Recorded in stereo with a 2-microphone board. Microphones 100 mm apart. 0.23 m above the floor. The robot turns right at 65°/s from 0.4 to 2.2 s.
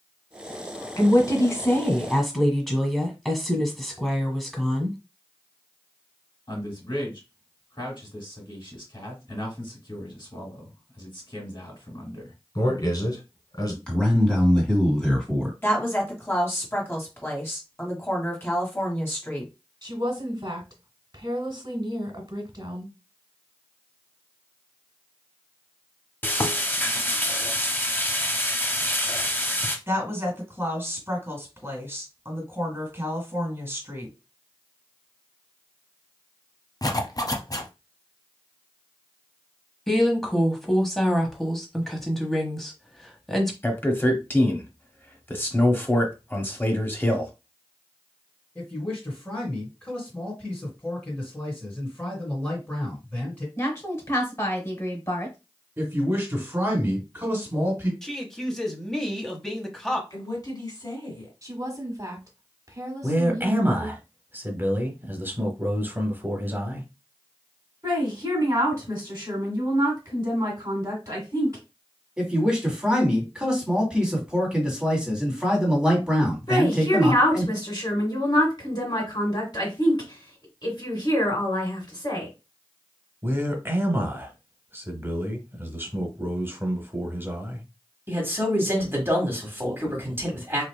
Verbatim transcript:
"And what did he say?" asked Lady Julia, as soon as the squire was gone. "On this bridge crouches this sagacious cat, and often secures a swallow, as it skims out from under." "Or is it? As ran down the hill, therefore." "That was at the Klaus Spreckels place, on the corner of California Street." She was, in fact, perilously near a breakdown. "That was at the Klaus Spreckels place, on the corner of California Street." Peel and core four sour apples and cut into rings. Then Chapter thirteen. The Snow Fort on Slater's Hill. "If you wish to fry meat, cut a small piece of pork into slices and fry them a light brown. Then take..." "Naturally to pacify the aggrieved Bart." "If you wish to fry meat, cut a small piece..." "She accuses me of being the cock." "And what did he say?" She was, in fact, perilously..." "Where am I?" said Billy, as the smoke rose from before his eye. "Pray, hear me out, Mister Sherman. You will not condemn my conduct, I think." "If you wish to fry meat, cut a small piece of pork into slices and fry them a light brown. Pray, then take hear them me out, and..." "Mister Sherman. You will not condemn my conduct, I think, if you hear all I have to say." "Where am I?" said Billy, as the smoke rose from before his eye. He had so resented the dullness of folk who were content with act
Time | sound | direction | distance
1.0 | a woman speaking | 25° left (ahead or behind) | 1.1 m
6.5 | a man speaking | 50° left (ahead or behind) | 2 m
12.6 | a man speaking | 45° left (ahead or behind) | 2 m
13.9 | a man speaking | 5° left (ahead or behind) | 1.9 m
15.6 | a woman speaking | 25° left (ahead or behind) | 1.6 m
19.8 | a woman speaking | 45° right (ahead or behind) | 1.5 m
26.2 | frying | 20° left (ahead or behind) | 0.7 m
29.9 | a woman speaking | 25° right (ahead or behind) | 2.5 m
36.8 | a zipper | 40° left (ahead or behind) | 0.6 m
39.9 | a woman speaking | 5° left (ahead or behind) | 1.0 m
43.6 | a man speaking | 20° left (ahead or behind) | 1.0 m
48.5 | a man speaking | 15° left (ahead or behind) | 1.8 m
53.6 | a woman speaking | 30° left (ahead or behind) | 1.4 m
55.8 | a man speaking | 25° right (ahead or behind) | 2 m
58.0 | a man speaking | 5° left (ahead or behind) | 1.0 m
60.1 | a woman speaking | 40° left (ahead or behind) | 2 m
61.4 | a woman speaking | 35° right (ahead or behind) | 1.3 m
63.0 | a man speaking | 20° right (ahead or behind) | 0.9 m
67.8 | a woman speaking | 30° right (ahead or behind) | 1.7 m
72.2 | a man speaking | 10° right (ahead or behind) | 1.9 m
76.5 | a woman speaking | 45° left (ahead or behind) | 2.5 m
83.2 | a man speaking | 20° right (ahead or behind) | 0.9 m
88.1 | a man speaking | 20° right (ahead or behind) | 1.6 m